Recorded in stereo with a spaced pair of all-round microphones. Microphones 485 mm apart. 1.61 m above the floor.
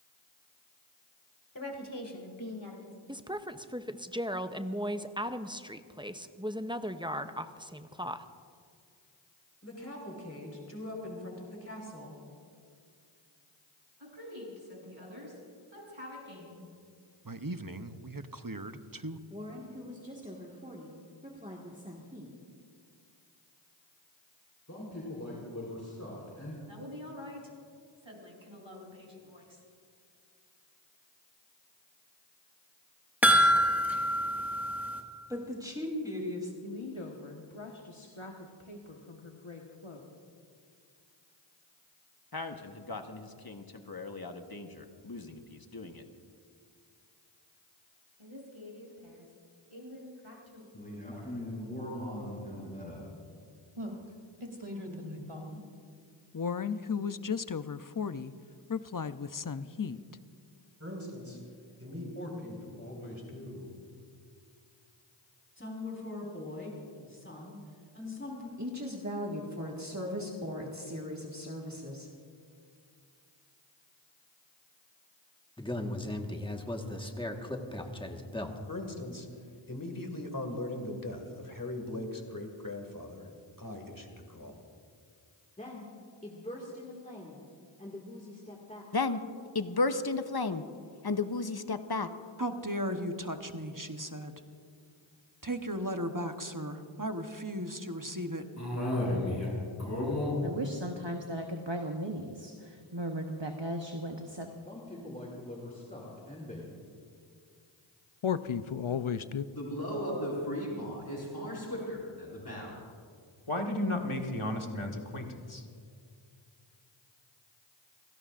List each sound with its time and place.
1.6 s a woman speaking: 40° left (ahead or behind), 2 m; by 3.0 s 75° left (ahead or behind), 3.5 m
3.1 s a woman speaking: 10° right (ahead or behind), 0.6 m
9.6 s a woman speaking: 30° left (ahead or behind), 4.5 m
14.0 s a woman speaking: 70° right (ahead or behind), 7 m
17.2 s a man speaking: 45° right (ahead or behind), 0.7 m
19.3 s a woman speaking: 15° right (ahead or behind), 1.6 m
24.7 s a man speaking: 35° left (ahead or behind), 3.5 m
26.7 s a woman speaking: 70° right (ahead or behind), 4 m
33.2 s a chime: 5° right (ahead or behind), 1.5 m
35.3 s a woman speaking: 10° right (ahead or behind), 3.5 m
36.6 s a woman speaking: 80° left, 1.4 m
42.3 s a man speaking: 50° left (ahead or behind), 1.2 m
48.2 s a woman speaking: 85° right, 7.5 m
50.7 s a man speaking: 20° left (ahead or behind), 6 m
53.8 s a woman speaking: 85° right, 3 m
56.3 s a woman speaking: 45° left (ahead or behind), 0.5 m
60.8 s a man speaking: 30° right (ahead or behind), 5 m
62.1 s a man speaking: 25° left (ahead or behind), 4 m
65.6 s a woman speaking: 25° left (ahead or behind), 4 m
68.6 s a woman speaking: 35° right (ahead or behind), 1.7 m
75.6 s a man speaking: 10° left (ahead or behind), 1.4 m
78.7 s a man speaking: 45° left (ahead or behind), 2 m
85.6 s a woman speaking: 15° left (ahead or behind), 2.0 m
88.9 s a woman speaking: 50° left (ahead or behind), 0.8 m
92.4 s a woman speaking: 40° right (ahead or behind), 1.0 m
98.6 s a cough: 35° left (ahead or behind), 7 m
100.4 s a woman speaking: 60° right (ahead or behind), 1.0 m
104.7 s a man speaking: 15° left (ahead or behind), 2.5 m
108.2 s a man speaking: 80° left, 0.6 m
109.5 s a man speaking: 50° left (ahead or behind), 7.5 m
113.5 s a man speaking: 85° left, 1.6 m